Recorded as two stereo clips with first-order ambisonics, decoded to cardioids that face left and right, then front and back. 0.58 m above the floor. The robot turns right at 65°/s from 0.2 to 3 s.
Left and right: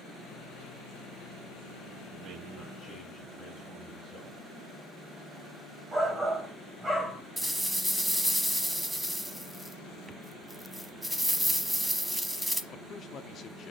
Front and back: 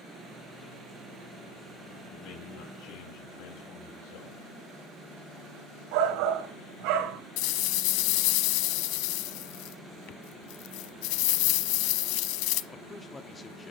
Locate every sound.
2.1 s a man speaking: 55° right, 3 m; by 4.4 s straight ahead, 3 m
5.9 s a shout: 170° right, 2.5 m
7.4 s a rattle: 5° right, 1.0 m
12.7 s a man speaking: 60° left, 1.0 m